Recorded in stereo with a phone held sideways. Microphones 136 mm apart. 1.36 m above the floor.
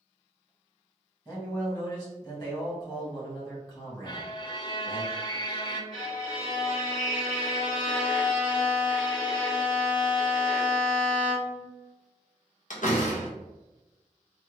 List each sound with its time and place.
1.2 s a man speaking: 30° left (ahead or behind), 1.9 m
4.0 s a violin: 30° left (ahead or behind), 0.5 m
5.9 s a violin: 35° left (ahead or behind), 1.7 m
12.7 s a door slam: 70° left (ahead or behind), 1.1 m